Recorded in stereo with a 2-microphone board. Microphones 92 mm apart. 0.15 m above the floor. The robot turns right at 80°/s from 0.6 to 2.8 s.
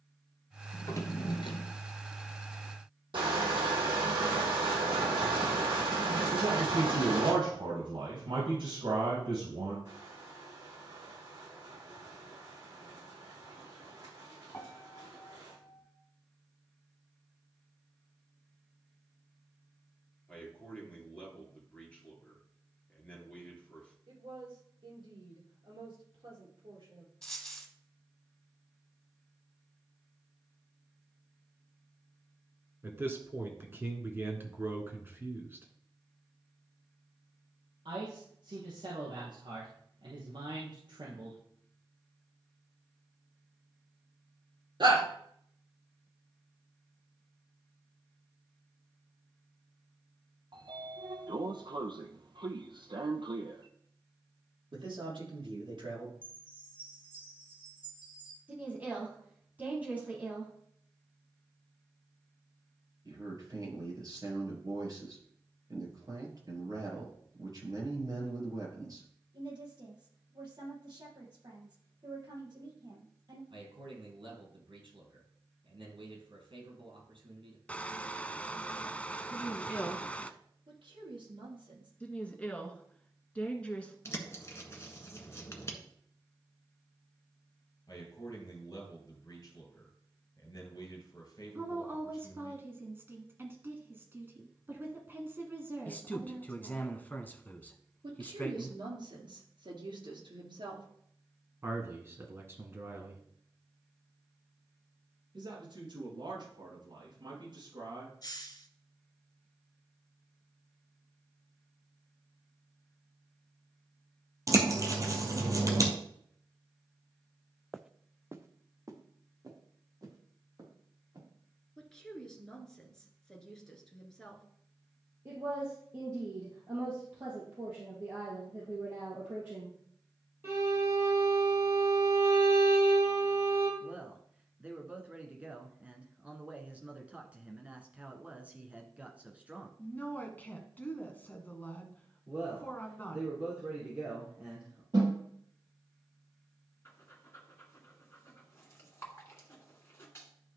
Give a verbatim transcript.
Society to a large part of life might be described as one. I accordingly leveled the breech loader and then waited for a It was, indeed, a most pleasant portion of At this point, the king began to grow confused. Ice seemed to settle about his heart, and his mind trembled. Ah! Doors closing. Please stand clear. With this object in view, they traveled. Sydney is ill. Dangerously ill. He heard faintly the sound of voices and the clank and rattle which many men with weapons. In the distance were some of the shepherd's friends who were coming to meet him, and I accordingly leveled the breech loader and then waited for a favorable opportunity to... Sydney is ill. What curious nonsense. Sydney is ill. Dangerous. I accordingly leveled the breech loader and then waited for a favorable Apollo always followed his instinct and did his duty, but with a pensive reserve. He stooped to examine the furnace flues. What he curious straightened... nonsense, said Eustace to himself. Hardly, said Lexman dryly. His attitude to a large part of life might be described. What curious nonsense, said Eustace to himself. It was, indeed, a most pleasant portion of the island that we were now approaching. Well, they were both ready to go, and on the way his mother talked to him and asked how it was he had got so strong. No, I can't do that, said the lad. Well, for I'm not. They were both ready to go, and...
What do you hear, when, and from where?
0.7 s a drawer: 25° left, 1.0 m; by 1.8 s 110° left, 1.0 m
3.1 s crushing: 70° right (ahead or behind), 3 m
6.3 s a man speaking: 70° right (ahead or behind), 4.5 m
9.8 s crushing: 50° right (ahead or behind), 5.5 m
14.5 s a piano: 25° left (ahead or behind), 2.5 m
20.3 s a man speaking: 15° left (ahead or behind), 2.5 m
24.1 s a woman speaking: 65° right (ahead or behind), 4 m
27.2 s a dropped coin: 10° left (ahead or behind), 1.9 m
32.8 s a man speaking: 25° right (ahead or behind), 1.9 m
37.9 s a man speaking: 60° right (ahead or behind), 3.5 m
44.8 s a shout: 55° right (ahead or behind), 2.5 m
50.5 s a sliding door: 60° right (ahead or behind), 1.0 m
54.7 s a man speaking: 65° right (ahead or behind), 4 m
56.2 s a chime: 70° right (ahead or behind), 3 m
58.5 s a woman speaking: 15° right (ahead or behind), 3.5 m
63.0 s a man speaking: 45° right (ahead or behind), 3.5 m
69.3 s a woman speaking: 50° right (ahead or behind), 4.5 m
73.5 s a man speaking: 70° right (ahead or behind), 4 m
77.7 s crushing: 15° left (ahead or behind), 0.5 m
79.3 s a woman speaking: 10° left (ahead or behind), 1.6 m
80.7 s a woman speaking: 65° right (ahead or behind), 4 m
82.0 s a woman speaking: 15° left (ahead or behind), 1.6 m
84.0 s a bird: 30° left (ahead or behind), 1.3 m
87.9 s a man speaking: 45° left (ahead or behind), 3.5 m
91.5 s a woman speaking: 25° right (ahead or behind), 1.9 m
95.8 s a man speaking: 20° left (ahead or behind), 1.1 m
98.0 s a woman speaking: 60° right (ahead or behind), 2.5 m
101.6 s a man speaking: 30° right (ahead or behind), 1.3 m
105.3 s a man speaking: 60° right (ahead or behind), 4 m
108.2 s a hiss: 50° left (ahead or behind), 0.9 m
114.5 s a bird: 40° right (ahead or behind), 1.9 m
117.7 s footsteps: 5° left (ahead or behind), 0.5 m; by 121.3 s 45° right (ahead or behind), 5 m
121.8 s a woman speaking: 5° left (ahead or behind), 2.0 m
125.2 s a woman speaking: 35° right (ahead or behind), 3.5 m
130.4 s a violin: 30° right (ahead or behind), 2.5 m
133.8 s a man speaking: 15° right (ahead or behind), 1.5 m
139.8 s a woman speaking: 20° left (ahead or behind), 1.3 m
142.3 s a man speaking: 20° right (ahead or behind), 3.5 m
144.9 s a snare drum: 50° right (ahead or behind), 4.5 m
146.8 s breathing: 30° left (ahead or behind), 2.0 m